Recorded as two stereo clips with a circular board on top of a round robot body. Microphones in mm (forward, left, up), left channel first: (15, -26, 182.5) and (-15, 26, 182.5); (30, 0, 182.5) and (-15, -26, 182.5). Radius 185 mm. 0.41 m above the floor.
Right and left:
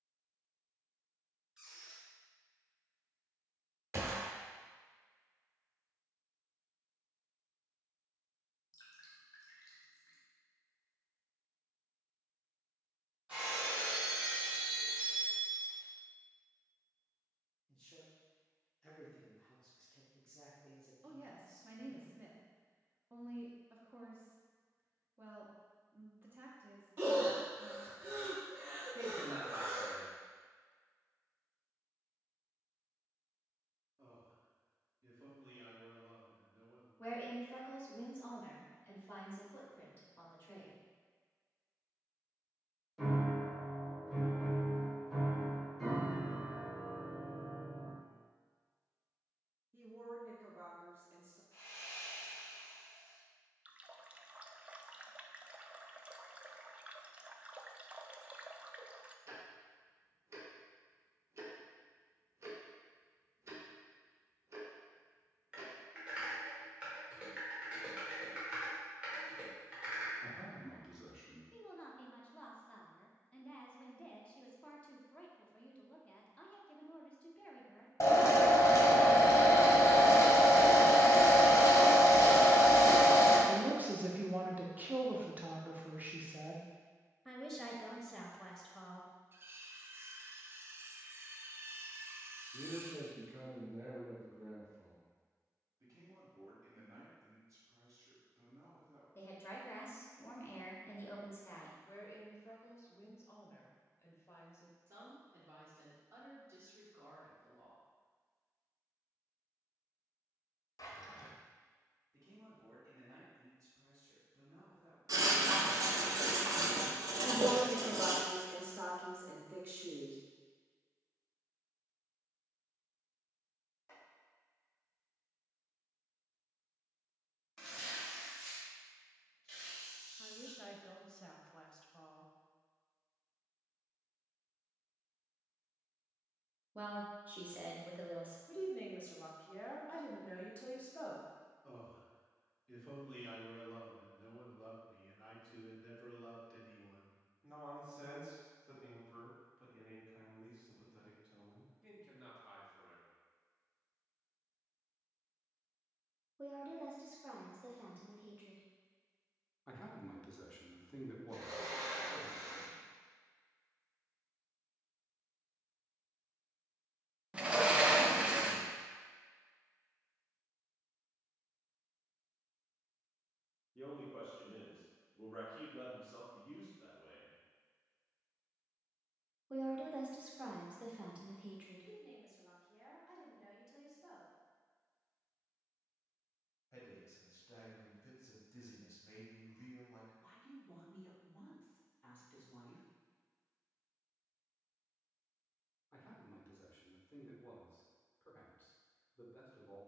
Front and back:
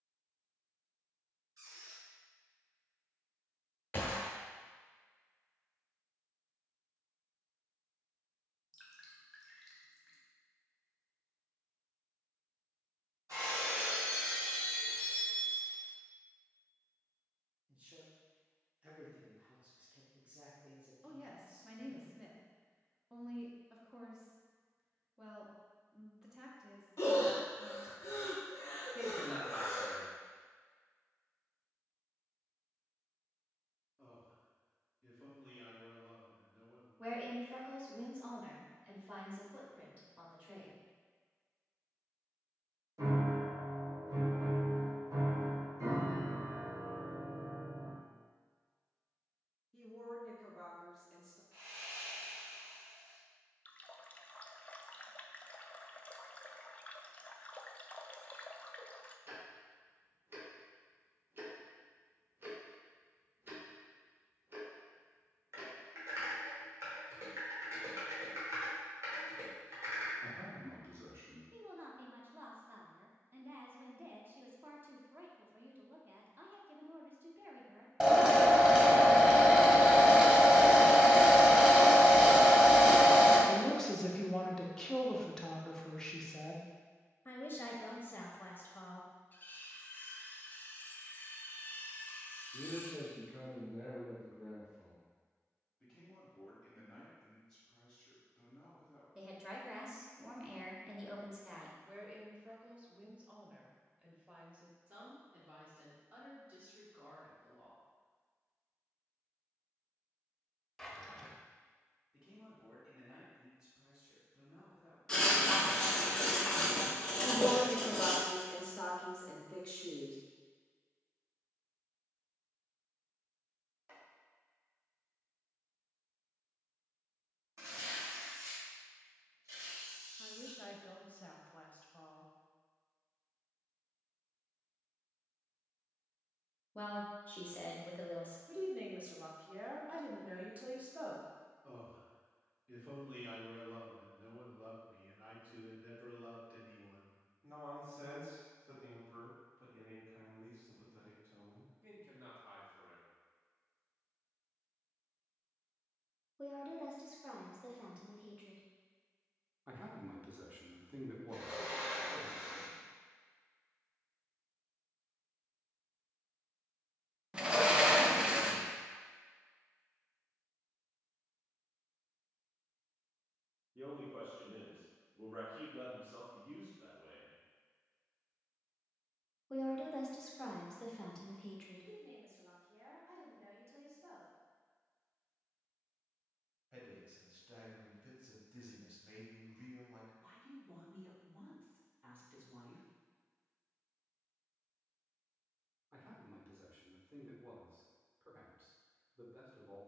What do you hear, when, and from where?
1.6 s a squeak: 160° right, 1.2 m
3.9 s a gunshot: 85° left, 0.9 m
8.7 s dripping: 65° right, 0.7 m
13.3 s breaking glass: 165° right, 1.6 m
17.7 s a man speaking: 125° right, 1.0 m
21.0 s a woman speaking: 135° left, 1.1 m
27.0 s breathing: 65° left, 0.8 m
28.9 s a man speaking: 115° left, 1.1 m
34.0 s a man speaking: 120° left, 1.3 m
37.0 s a woman speaking: 105° right, 1.8 m
43.0 s a piano: 150° right, 1.1 m
49.7 s a woman speaking: 115° left, 1.2 m
51.5 s sawing: 105° right, 1.2 m
53.6 s a running tap: 65° left, 0.5 m
59.3 s ticking: 160° left, 0.6 m
65.5 s typing on a keyboard: 170° right, 1.2 m
70.2 s a man speaking: 165° right, 1.5 m
71.5 s a woman speaking: 125° right, 0.9 m
78.0 s a drill: 75° right, 1.1 m
83.5 s a woman speaking: 95° left, 0.9 m
87.2 s a woman speaking: 30° left, 0.8 m
89.3 s cutlery clinking: 75° left, 0.5 m
92.5 s a man speaking: 135° left, 2.0 m
95.8 s a man speaking: 115° left, 1.4 m
99.2 s a woman speaking: 80° right, 0.9 m
101.8 s a woman speaking: 90° right, 1.1 m
104.9 s a woman speaking: 160° left, 1.7 m
110.8 s a drawer: 60° right, 0.6 m
112.1 s a man speaking: 140° left, 1.8 m
115.1 s writing: 105° left, 0.6 m
117.2 s a woman speaking: 90° left, 1.2 m
123.9 s chopping: 100° right, 1.5 m
127.6 s tearing paper: 140° right, 1.4 m
130.2 s a woman speaking: 5° left, 0.9 m
136.8 s a woman speaking: 70° left, 0.9 m
138.5 s a woman speaking: 110° right, 1.0 m
141.6 s a man speaking: 135° right, 1.5 m
147.4 s a man speaking: 170° right, 1.7 m
151.8 s a man speaking: 160° right, 1.6 m
156.4 s a woman speaking: 150° left, 1.4 m
159.7 s a man speaking: 125° right, 1.0 m
161.3 s a sliding door: 135° left, 0.8 m
167.3 s a sliding door: 165° left, 0.7 m
173.8 s a man speaking: 130° right, 1.2 m
179.5 s a woman speaking: 90° left, 1.0 m
181.8 s a woman speaking: 155° right, 1.4 m
186.7 s a man speaking: 95° right, 1.6 m
190.2 s a woman speaking: 115° right, 1.8 m
195.9 s a man speaking: 115° right, 1.6 m